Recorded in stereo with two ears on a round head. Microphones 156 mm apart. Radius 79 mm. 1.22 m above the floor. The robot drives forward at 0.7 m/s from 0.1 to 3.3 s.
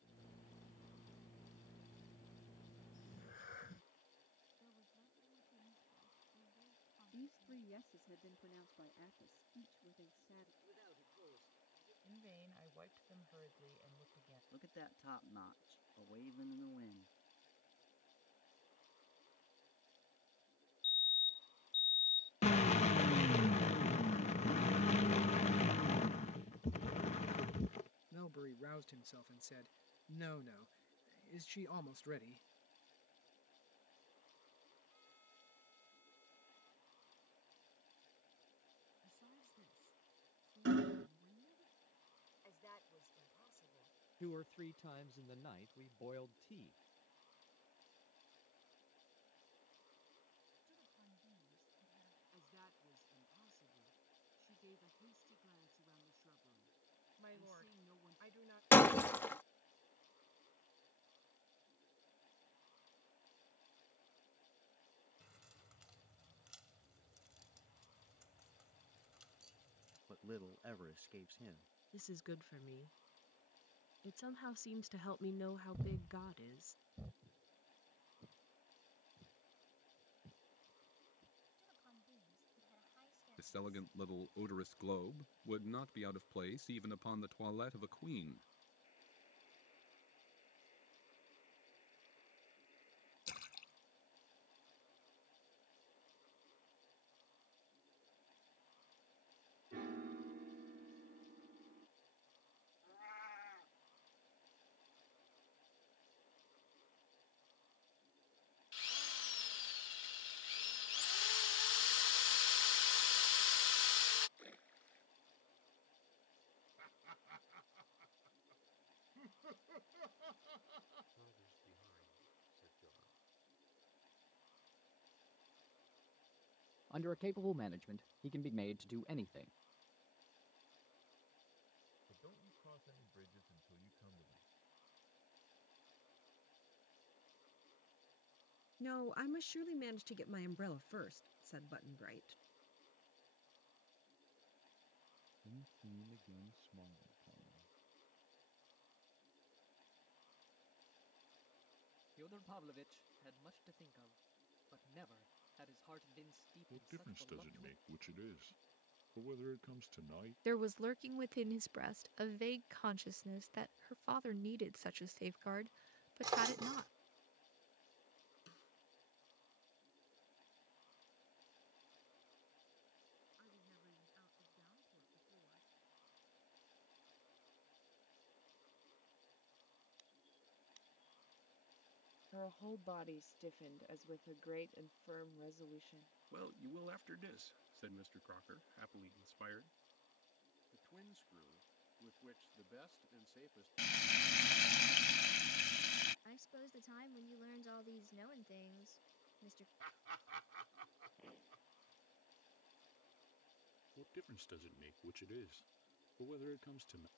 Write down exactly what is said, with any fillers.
These three yeses had been pronounced by Athos, each with a sad... Without a pause. In vain, I wiped them hurriedly and looked again. Look at that top notch, a waving in the wind. Melbury roused himself and said, No, no. Is she almost ready? Besides this, as that was impossible. Two or three times in the night we boiled tea. As that was impossible, she gave a hasty glance around the shrubbery. My and lord, no one... I do not... But little ever escapes him. This is good for me. It somehow seems to help me know how big God is. This elegant little odorous globe would not be out of place even upon the toilette of a queen. Father's behind, said John. Under a capable management, he can be made to do anything. But don't you cross any bridges until you come to them. No, I must surely manage to get my umbrella first, said Button-Bright. Then the Queen again smiled upon them. Fyodor Pavlovich had much to think of, but never had his heart been steeped in such voluptuous... What difference does it make which it is, or whether it comes tonight? There was lurking within his breast a vague consciousness that her father needed such a safeguard, but had it not. I was never even out of Downport before. Her whole body stiffened as with a great and firm resolution. Well, you will after this, said Mister Crocker, happily inspired. The twin screw, with which the best and safest... I suppose the time when you learned all these knowing things, Mister What difference does it make which it is, or whether it comes to...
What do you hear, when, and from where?
2.9 s a cat meowing: 45° left (ahead or behind); by 3.8 s 50° left (ahead or behind)
4.6 s a woman speaking: 20° left (ahead or behind)
7.1 s a woman speaking: 60° left (ahead or behind)
10.6 s a man speaking: 65° right (ahead or behind)
12.0 s a woman speaking: 10° right (ahead or behind)
14.5 s a man speaking: 65° left (ahead or behind)
20.8 s a fire alarm: 40° left (ahead or behind)
22.4 s a drill: 40° left (ahead or behind)
28.1 s a man speaking: 65° left (ahead or behind)
34.9 s a trumpet: 15° left (ahead or behind)
39.0 s a woman speaking: 55° right (ahead or behind)
40.6 s hammering: 70° right (ahead or behind)
42.4 s a woman speaking: 15° left (ahead or behind)
44.2 s a man speaking: 35° left (ahead or behind)
50.7 s a woman speaking: 55° right (ahead or behind)
52.3 s a woman speaking: 15° right (ahead or behind)
57.2 s a woman speaking: 80° right
58.7 s breaking glass: 15° left (ahead or behind)
65.2 s keys jangling: 5° right (ahead or behind)
70.1 s a man speaking: 10° right (ahead or behind)
71.9 s a woman speaking: 75° left (ahead or behind)
75.7 s breathing: 10° right (ahead or behind)
77.2 s footsteps: 40° right (ahead or behind)
81.6 s a woman speaking: 5° right (ahead or behind)
83.4 s a man speaking: 60° left (ahead or behind)
88.8 s a buzzer: 35° left (ahead or behind)
93.3 s a splash: 50° left (ahead or behind)
99.7 s a piano: 50° right (ahead or behind)
102.8 s a cat meowing: 55° left (ahead or behind)
108.7 s a drill: 75° left (ahead or behind)
114.4 s a splash: 10° left (ahead or behind)
116.8 s laughter: 60° right (ahead or behind)
121.2 s a man speaking: 70° left (ahead or behind)
126.9 s a man speaking: centre (ahead or behind)
132.1 s a man speaking: 80° left
138.8 s a woman speaking: 55° left (ahead or behind)
145.4 s a man speaking: 40° right (ahead or behind)
152.2 s a man speaking: centre (ahead or behind)
156.7 s a man speaking: 60° right (ahead or behind)
160.4 s a woman speaking: 55° right (ahead or behind)
166.2 s a drawer: 25° right (ahead or behind)
168.5 s a snare drum: 75° left (ahead or behind)
173.4 s a woman speaking: 90° right
180.0 s a squeak: 85° right
182.3 s a woman speaking: 40° left (ahead or behind)
186.3 s a man speaking: 75° right (ahead or behind)
190.7 s a man speaking: centre (ahead or behind)
193.8 s frying: 60° left (ahead or behind)
196.2 s a woman speaking: 60° left (ahead or behind)
199.8 s laughter: 85° right
201.2 s a pop: centre (ahead or behind)
204.0 s a man speaking: 65° left (ahead or behind)